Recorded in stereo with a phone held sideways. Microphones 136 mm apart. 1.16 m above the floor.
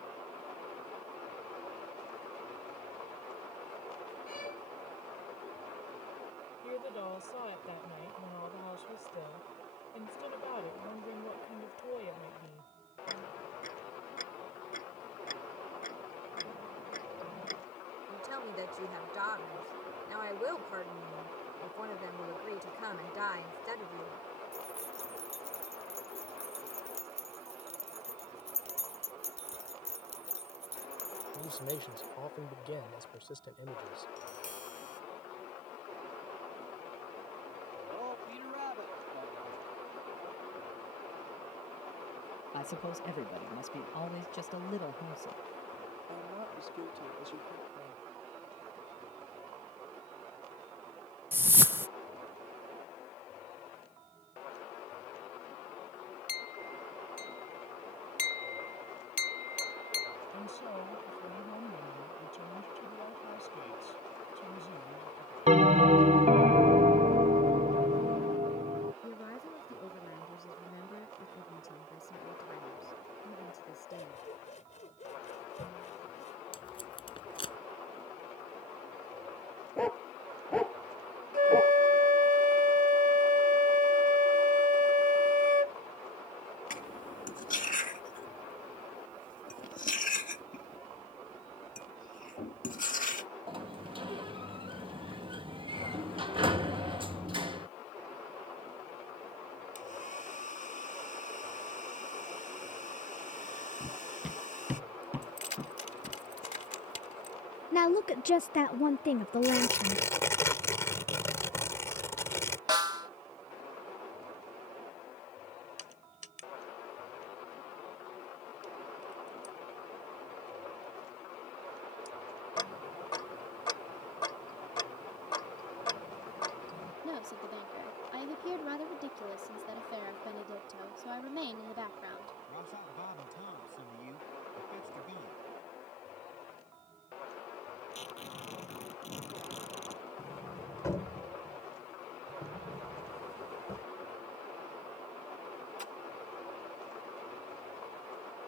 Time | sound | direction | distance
4.3 | a violin | 85° left | ?
6.6 | a woman speaking | 55° left (ahead or behind) | ?
13.1 | ticking | 85° left | ?
18.1 | a woman speaking | 25° right (ahead or behind) | ?
24.5 | keys jangling | 50° right (ahead or behind) | ?
31.4 | a man speaking | 35° left (ahead or behind) | ?
34.2 | tapping | 75° left (ahead or behind) | ?
37.9 | a man speaking | 55° right (ahead or behind) | ?
42.5 | a man speaking | 60° left (ahead or behind) | ?
46.1 | a woman speaking | 50° right (ahead or behind) | ?
51.3 | a whoosh | 15° right (ahead or behind) | ?
56.3 | a clink | 75° left (ahead or behind) | ?
60.3 | a woman speaking | 55° left (ahead or behind) | ?
65.5 | a bell | 55° right (ahead or behind) | ?
69.0 | a woman speaking | 25° left (ahead or behind) | ?
73.9 | scissors | 60° left (ahead or behind) | ?
76.5 | tape being pulled | 40° left (ahead or behind) | ?
79.8 | a dog barking | 10° left (ahead or behind) | ?
81.3 | a flute | 85° right | ?
86.7 | cutlery clinking | 75° left (ahead or behind) | ?
93.5 | a sliding door | 40° right (ahead or behind) | ?
99.8 | a hair dryer | 65° left (ahead or behind) | ?
103.8 | running footsteps | centre (ahead or behind) | ?
105.2 | keys jangling | 65° left (ahead or behind) | ?
107.7 | a woman speaking | 75° left (ahead or behind) | ?
109.4 | tearing paper | 20° left (ahead or behind) | ?
112.7 | a snare drum | 30° right (ahead or behind) | ?
115.8 | crushing | 65° right (ahead or behind) | ?
122.6 | ticking | 35° left (ahead or behind) | ?
127.0 | a woman speaking | 35° right (ahead or behind) | ?
132.5 | a man speaking | 70° left (ahead or behind) | ?
137.9 | tearing paper | 55° left (ahead or behind) | ?
140.2 | a sliding door | 25° left (ahead or behind) | ?
145.8 | a splash | 65° right (ahead or behind) | ?